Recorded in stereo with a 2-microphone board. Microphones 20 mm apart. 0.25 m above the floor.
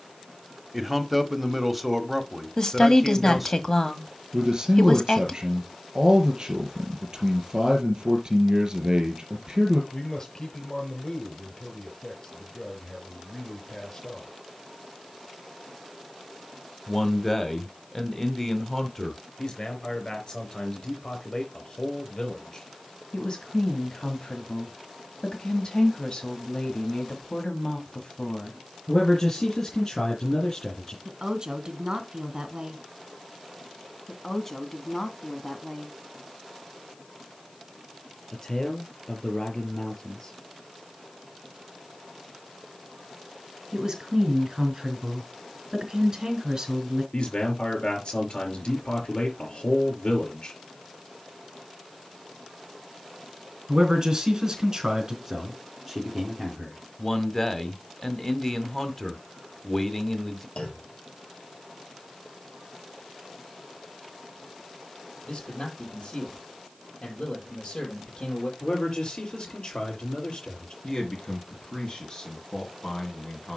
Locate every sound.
0.7 s a man speaking: centre (ahead or behind), 1.3 m
2.6 s a woman speaking: 35° left (ahead or behind), 1.5 m
4.3 s a man speaking: 40° right (ahead or behind), 3.5 m
9.9 s a man speaking: 30° left (ahead or behind), 6 m
16.9 s a man speaking: 15° left (ahead or behind), 1.2 m
19.4 s a man speaking: 40° left (ahead or behind), 4.5 m
23.1 s a woman speaking: 45° left (ahead or behind), 2 m
28.9 s a man speaking: 30° left (ahead or behind), 4 m
31.1 s a woman speaking: 35° right (ahead or behind), 2 m
34.1 s a woman speaking: 15° left (ahead or behind), 1.9 m
38.3 s a man speaking: 25° left (ahead or behind), 4.5 m
43.7 s a woman speaking: 30° right (ahead or behind), 3 m
47.1 s a man speaking: 55° left (ahead or behind), 5 m
53.7 s a man speaking: 30° right (ahead or behind), 3.5 m
55.2 s a man speaking: 5° right (ahead or behind), 3 m
57.0 s a man speaking: 25° left (ahead or behind), 1.7 m
60.6 s a clunk: 65° left (ahead or behind), 2.0 m
65.2 s a man speaking: 55° left (ahead or behind), 6 m
68.6 s a man speaking: 50° left (ahead or behind), 6 m
70.8 s a man speaking: 30° left (ahead or behind), 2.5 m